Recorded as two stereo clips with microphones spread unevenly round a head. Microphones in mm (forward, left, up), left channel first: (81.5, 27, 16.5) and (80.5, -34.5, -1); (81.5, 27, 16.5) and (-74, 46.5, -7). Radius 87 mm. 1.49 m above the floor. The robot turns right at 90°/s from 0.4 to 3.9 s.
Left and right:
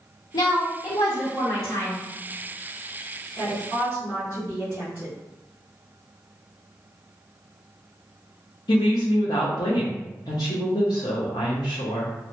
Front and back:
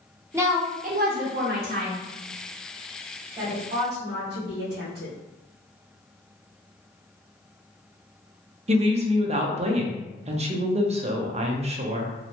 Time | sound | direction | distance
0.3 | a woman speaking | 100° left | 1.0 m
3.4 | a woman speaking | 110° left | 1.4 m
8.7 | a woman speaking | 125° left | 0.6 m